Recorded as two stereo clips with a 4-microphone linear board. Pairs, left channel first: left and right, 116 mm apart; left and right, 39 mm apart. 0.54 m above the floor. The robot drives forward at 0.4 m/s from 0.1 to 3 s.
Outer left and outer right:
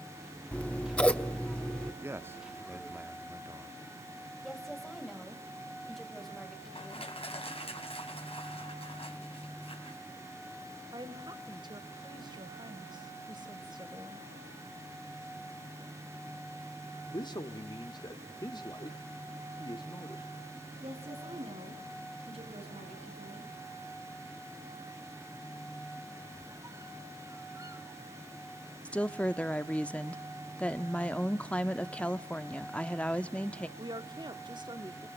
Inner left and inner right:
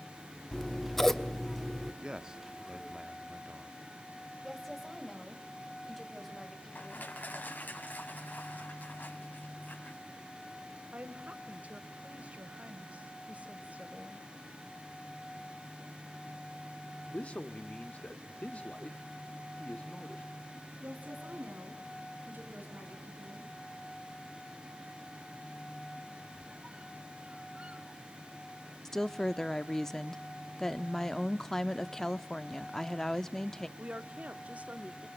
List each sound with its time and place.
0.5 s scissors: 10° left (ahead or behind), 0.9 m
2.0 s a man speaking: 20° right (ahead or behind), 0.6 m; by 3.8 s 15° right (ahead or behind), 0.7 m
4.4 s a woman speaking: 5° left (ahead or behind), 3.5 m
6.7 s crushing: 55° left (ahead or behind), 2.5 m
10.9 s a woman speaking: 40° right (ahead or behind), 2.5 m
17.1 s a man speaking: 40° left (ahead or behind), 1.4 m
20.8 s a woman speaking: 55° right (ahead or behind), 6.5 m
26.3 s a squeak: 30° right (ahead or behind), 2.0 m
28.9 s a woman speaking: 10° left (ahead or behind), 0.6 m
33.8 s a woman speaking: 40° right (ahead or behind), 1.2 m